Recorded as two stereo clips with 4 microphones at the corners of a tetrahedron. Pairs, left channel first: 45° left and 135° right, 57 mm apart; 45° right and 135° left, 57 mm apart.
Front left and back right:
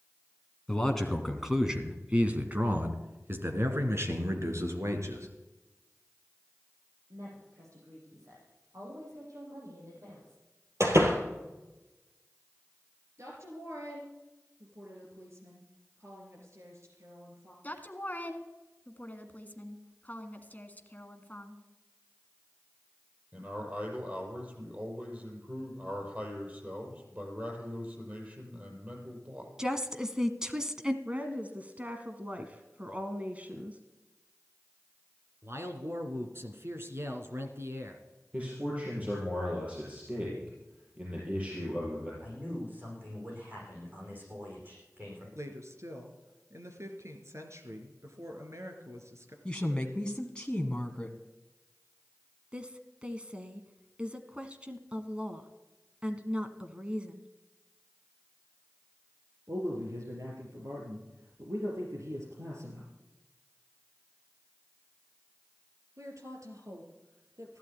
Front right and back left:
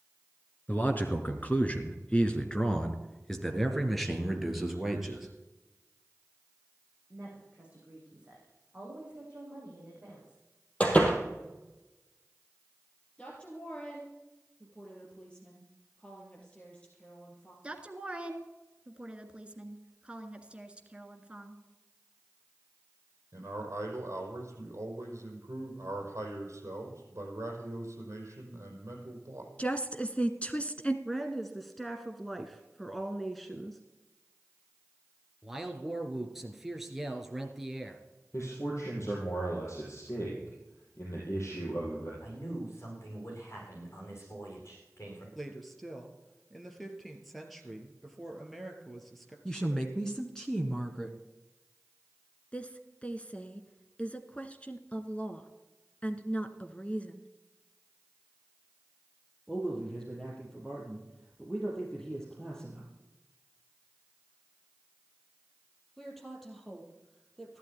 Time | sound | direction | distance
0.7 | a man speaking | 25° right | 1.8 m
7.1 | a woman speaking | 155° right | 6.5 m
10.8 | a door slam | 105° right | 3 m
13.2 | a woman speaking | 115° right | 3.5 m
17.6 | a woman speaking | 80° left | 1.7 m
23.3 | a man speaking | 170° left | 5.5 m
29.6 | a woman speaking | 70° right | 1.1 m
31.1 | a woman speaking | 130° right | 1.2 m
35.4 | a man speaking | 140° right | 2.0 m
38.3 | a man speaking | 75° right | 4.5 m
42.2 | a man speaking | 80° right | 9 m
45.4 | a woman speaking | 135° right | 2.5 m
49.5 | a woman speaking | 15° left | 1.3 m
52.5 | a woman speaking | 85° right | 1.3 m
59.5 | a man speaking | 125° right | 3.5 m
66.0 | a woman speaking | 130° right | 4 m